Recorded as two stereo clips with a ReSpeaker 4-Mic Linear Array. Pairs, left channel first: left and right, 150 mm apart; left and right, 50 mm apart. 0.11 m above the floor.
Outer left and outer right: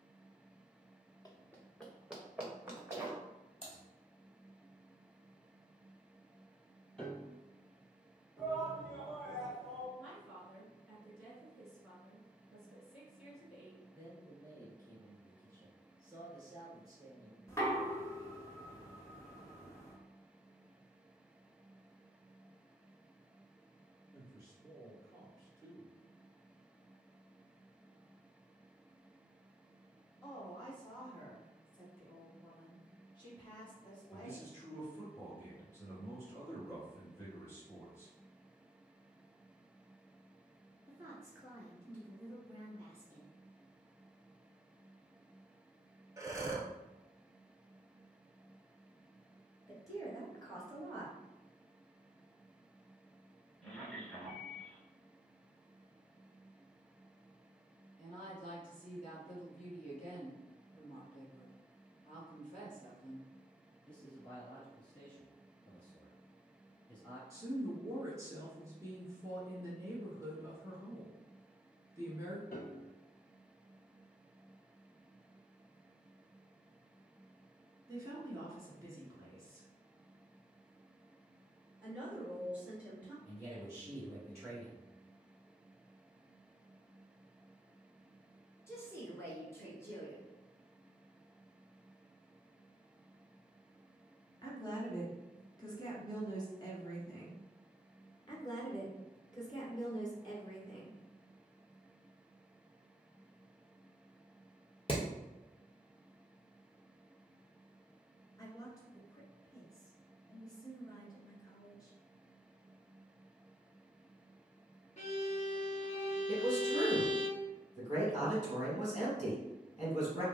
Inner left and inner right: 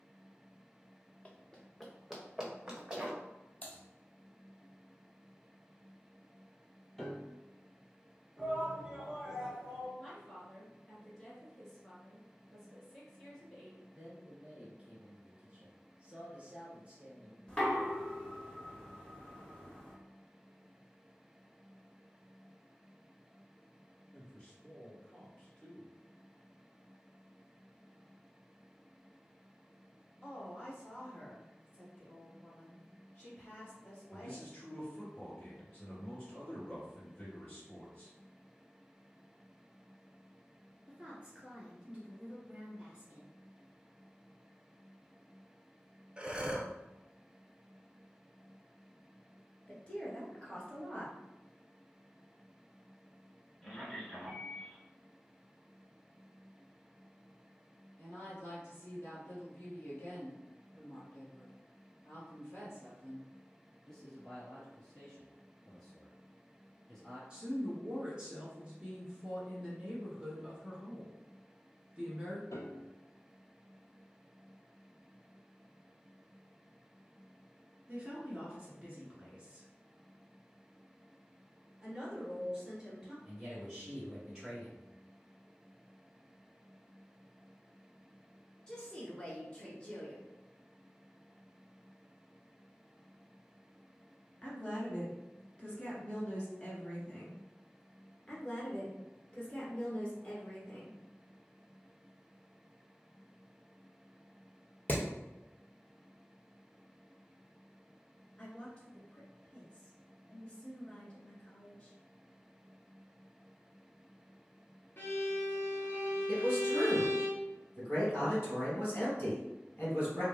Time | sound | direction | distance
1.2 | running footsteps | 25° left (ahead or behind) | 0.7 m
3.6 | typing on a keyboard | 40° left (ahead or behind) | 1.1 m
7.0 | a piano | 5° left (ahead or behind) | 0.6 m
8.4 | a shout | 5° right (ahead or behind) | 1.4 m
10.0 | a woman speaking | 5° left (ahead or behind) | 1.7 m
13.9 | a man speaking | 25° right (ahead or behind) | 1.1 m
17.5 | knocking | 20° left (ahead or behind) | 0.8 m
24.1 | a man speaking | 25° left (ahead or behind) | 1.6 m
30.2 | a woman speaking | 30° left (ahead or behind) | 1.9 m
34.1 | a man speaking | 20° left (ahead or behind) | 1.5 m
40.9 | a woman speaking | 20° right (ahead or behind) | 1.3 m
46.2 | breathing | 20° right (ahead or behind) | 0.6 m
49.7 | a woman speaking | 25° left (ahead or behind) | 1.4 m
53.6 | a man speaking | 5° left (ahead or behind) | 1.2 m
58.0 | a woman speaking | 45° left (ahead or behind) | 1.4 m
63.9 | a man speaking | 5° left (ahead or behind) | 1.9 m
67.3 | a woman speaking | 20° right (ahead or behind) | 1.1 m
72.5 | a piano | 75° left (ahead or behind) | 0.5 m
77.9 | a woman speaking | 20° right (ahead or behind) | 1.2 m
81.8 | a woman speaking | 10° right (ahead or behind) | 1.7 m
83.2 | a man speaking | 20° right (ahead or behind) | 1.5 m
88.7 | a woman speaking | 20° left (ahead or behind) | 1.1 m
94.4 | a woman speaking | 25° left (ahead or behind) | 1.2 m
98.3 | a woman speaking | 30° left (ahead or behind) | 1.2 m
104.9 | hammering | 40° left (ahead or behind) | 1.0 m
108.4 | a woman speaking | 25° left (ahead or behind) | 1.1 m
115.0 | a violin | 50° left (ahead or behind) | 0.8 m
116.3 | a man speaking | 45° left (ahead or behind) | 1.7 m